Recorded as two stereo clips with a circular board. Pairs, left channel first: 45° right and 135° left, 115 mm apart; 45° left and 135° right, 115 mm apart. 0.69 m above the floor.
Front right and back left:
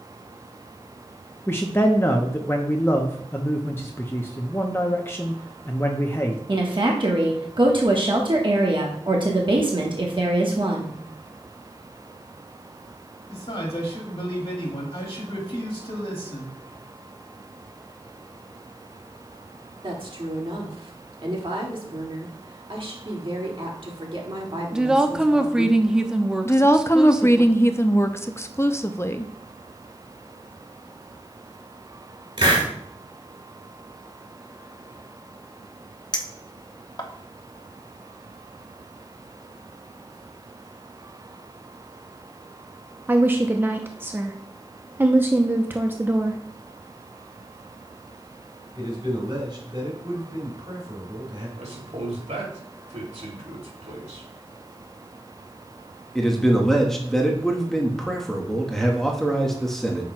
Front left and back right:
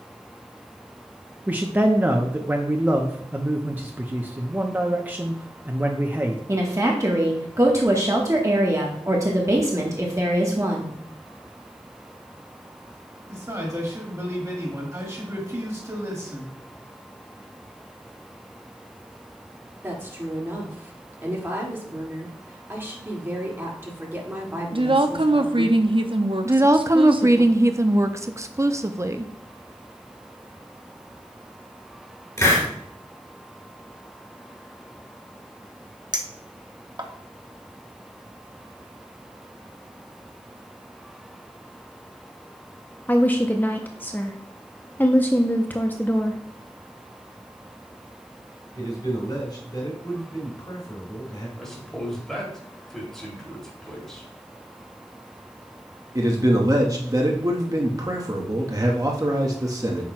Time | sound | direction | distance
1.5 | a man speaking | 80° right | 0.7 m
6.5 | a woman speaking | 165° left | 1.1 m
13.3 | a man speaking | 70° right | 1.6 m
19.8 | a woman speaking | 160° left | 1.6 m
24.7 | a woman speaking | 145° right | 0.7 m
26.4 | a woman speaking | 95° right | 0.5 m
32.4 | a hiss | 105° left | 2 m
36.1 | a clink | 90° right | 0.8 m
43.1 | a woman speaking | 95° left | 0.5 m
48.8 | a man speaking | 95° left | 3 m
51.6 | a man speaking | 130° left | 2.5 m
56.1 | a man speaking | 130° right | 0.9 m